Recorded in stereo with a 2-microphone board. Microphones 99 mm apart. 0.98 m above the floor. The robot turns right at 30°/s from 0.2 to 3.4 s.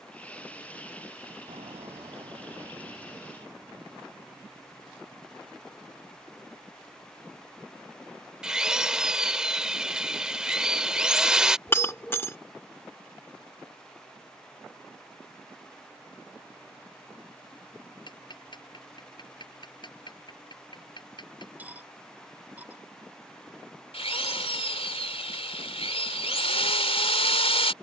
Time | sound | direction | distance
1.5 | an explosion | 100° right | ?
8.4 | a drill | 10° right (ahead or behind) | ?
11.7 | breaking glass | 20° left (ahead or behind) | ?
18.1 | ticking | 50° left (ahead or behind) | ?
21.6 | cutlery clinking | 15° right (ahead or behind) | ?
23.9 | a drill | 80° left | ?